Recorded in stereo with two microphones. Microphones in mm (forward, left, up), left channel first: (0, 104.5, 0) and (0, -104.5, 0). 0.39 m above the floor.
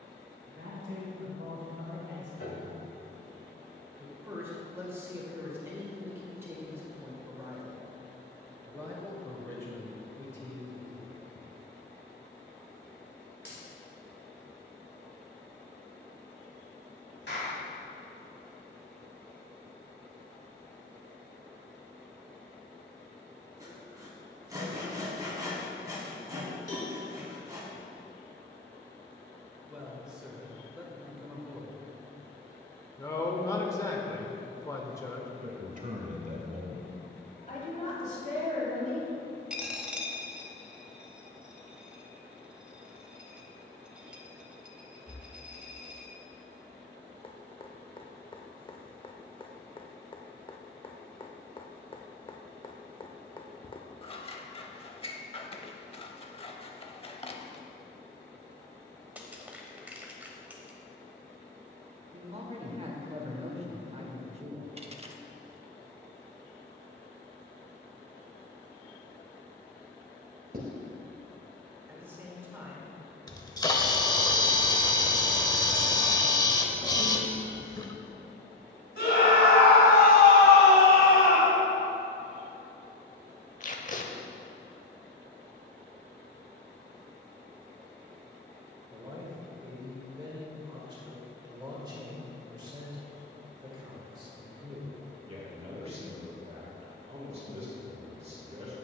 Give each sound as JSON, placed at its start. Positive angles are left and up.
{"t": 0.5, "sound": "a man speaking", "side_deg": -65, "distance_m": 2.0}
{"t": 2.4, "sound": "a piano", "side_deg": 55, "distance_m": 1.3}
{"t": 4.0, "sound": "a man speaking", "side_deg": -15, "distance_m": 1.5}
{"t": 8.7, "sound": "a man speaking", "side_deg": 15, "distance_m": 1.2}
{"t": 13.4, "sound": "a dropped coin", "side_deg": 55, "distance_m": 2.5}
{"t": 17.3, "sound": "a clap", "side_deg": 65, "distance_m": 2.5}
{"t": 23.6, "sound": "sawing", "side_deg": -20, "distance_m": 1.9}
{"t": 26.7, "sound": "a cowbell", "side_deg": 40, "distance_m": 1.5}
{"t": 29.7, "sound": "a man speaking", "side_deg": -5, "distance_m": 1.0}
{"t": 33.0, "sound": "a man speaking", "side_deg": 15, "distance_m": 0.8}
{"t": 35.4, "sound": "a man speaking", "side_deg": -40, "distance_m": 1.3}
{"t": 37.5, "sound": "a woman speaking", "side_deg": 40, "distance_m": 2.5}
{"t": 39.5, "sound": "a dropped coin", "side_deg": -5, "distance_m": 0.8}
{"t": 45.1, "sound": "breathing", "side_deg": 0, "distance_m": 0.9}
{"t": 47.2, "sound": "dripping", "side_deg": 25, "distance_m": 0.6}
{"t": 54.0, "sound": "scissors", "side_deg": 30, "distance_m": 0.6}
{"t": 59.1, "sound": "crushing", "side_deg": -10, "distance_m": 0.9}
{"t": 62.1, "sound": "a man speaking", "side_deg": -30, "distance_m": 0.9}
{"t": 64.8, "sound": "a dropped coin", "side_deg": -30, "distance_m": 0.5}
{"t": 70.5, "sound": "writing", "side_deg": -50, "distance_m": 1.9}
{"t": 71.9, "sound": "a man speaking", "side_deg": -10, "distance_m": 1.2}
{"t": 73.3, "sound": "a camera shutter", "side_deg": 20, "distance_m": 0.7}
{"t": 79.0, "sound": "a scream", "side_deg": 55, "distance_m": 2.5}
{"t": 83.6, "sound": "tape being pulled", "side_deg": 40, "distance_m": 0.7}
{"t": 88.9, "sound": "a man speaking", "side_deg": -20, "distance_m": 1.5}
{"t": 95.2, "sound": "a man speaking", "side_deg": -30, "distance_m": 1.7}